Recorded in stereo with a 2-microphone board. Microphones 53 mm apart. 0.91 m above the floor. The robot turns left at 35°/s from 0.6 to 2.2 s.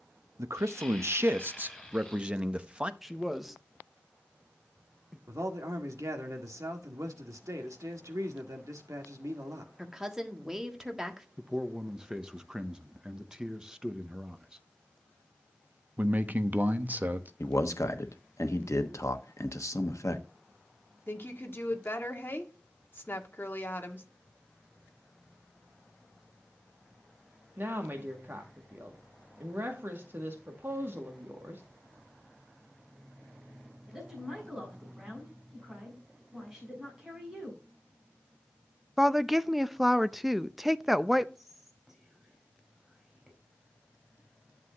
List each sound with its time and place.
0.4 s a man speaking: 100° right, 0.8 m; by 2.9 s 155° right, 0.8 m
3.0 s a man speaking: 5° right (ahead or behind), 1.0 m
5.3 s a man speaking: 80° right, 1.9 m
9.8 s a woman speaking: 10° right (ahead or behind), 1.6 m
11.4 s a man speaking: 15° right (ahead or behind), 1.0 m
16.0 s a man speaking: 35° right (ahead or behind), 0.9 m
17.4 s a man speaking: 70° left (ahead or behind), 1.1 m
21.1 s a woman speaking: 40° left (ahead or behind), 1.6 m
27.6 s a woman speaking: 45° right (ahead or behind), 1.8 m
33.9 s a woman speaking: 10° right (ahead or behind), 6.5 m
39.0 s a woman speaking: 5° right (ahead or behind), 0.5 m
41.4 s whispering: 5° right (ahead or behind), 4.5 m